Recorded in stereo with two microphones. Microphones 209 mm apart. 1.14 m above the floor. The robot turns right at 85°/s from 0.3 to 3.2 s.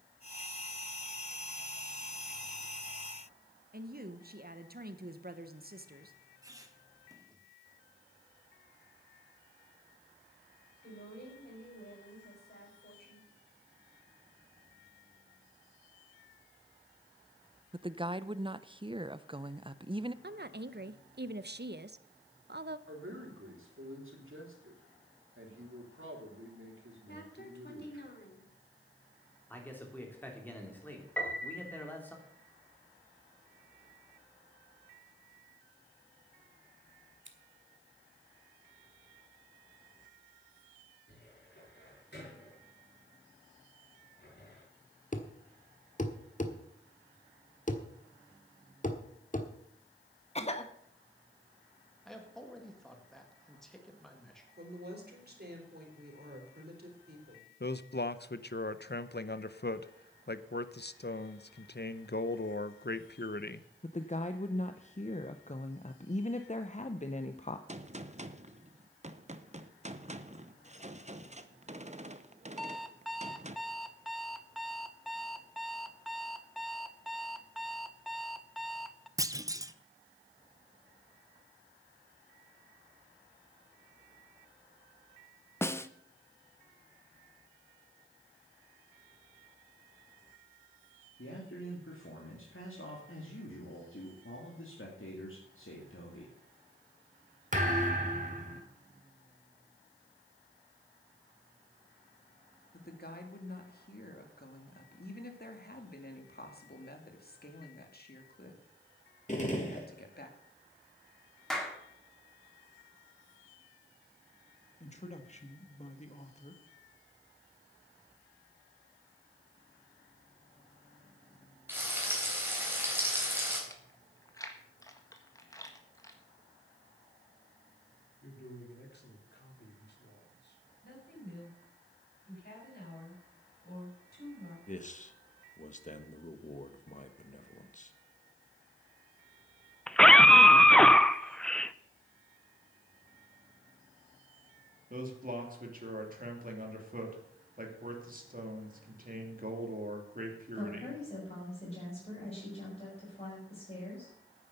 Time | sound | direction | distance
3.7 | a woman speaking | 50° right (ahead or behind) | 1.1 m
6.4 | a squeak | 15° right (ahead or behind) | 1.5 m
10.8 | a woman speaking | 50° left (ahead or behind) | 7 m
17.7 | a woman speaking | 25° right (ahead or behind) | 0.5 m
20.2 | a woman speaking | 55° right (ahead or behind) | 0.6 m
22.9 | a man speaking | 75° right (ahead or behind) | 3.5 m
27.1 | a woman speaking | 55° left (ahead or behind) | 3 m
29.5 | a man speaking | 10° left (ahead or behind) | 3 m
31.2 | a piano | 5° left (ahead or behind) | 2.5 m
37.2 | scissors | 65° right (ahead or behind) | 1.5 m
41.1 | a cupboard door | 55° left (ahead or behind) | 6.5 m
45.1 | a thud | 40° left (ahead or behind) | 1.2 m
50.4 | a cough | 30° left (ahead or behind) | 1.3 m
52.0 | a man speaking | centre (ahead or behind) | 1.8 m
54.6 | a woman speaking | 50° right (ahead or behind) | 3.5 m
57.6 | a man speaking | 55° left (ahead or behind) | 0.7 m
63.8 | a woman speaking | 35° left (ahead or behind) | 0.7 m
67.7 | a gunshot | 35° right (ahead or behind) | 0.8 m
72.6 | an alarm clock | centre (ahead or behind) | 0.8 m
79.2 | a clunk | 15° right (ahead or behind) | 0.6 m
85.6 | a snare drum | 10° left (ahead or behind) | 0.6 m
91.2 | a man speaking | 80° left | 2.5 m
97.5 | a thud | 35° right (ahead or behind) | 2.5 m
102.7 | a woman speaking | 50° left (ahead or behind) | 2.5 m
109.3 | a gunshot | 35° left (ahead or behind) | 3 m
111.5 | a clap | centre (ahead or behind) | 2.5 m
114.8 | a man speaking | 35° left (ahead or behind) | 1.5 m
121.7 | frying | 10° right (ahead or behind) | 3.5 m
123.7 | chewing | 15° left (ahead or behind) | 1.6 m
128.2 | a man speaking | 55° left (ahead or behind) | 3.5 m
130.8 | a woman speaking | 50° left (ahead or behind) | 6.5 m
134.7 | a man speaking | 35° left (ahead or behind) | 1.2 m
139.9 | a scream | 5° left (ahead or behind) | 0.6 m
144.9 | a man speaking | 40° right (ahead or behind) | 2.5 m
150.5 | a woman speaking | 30° left (ahead or behind) | 5 m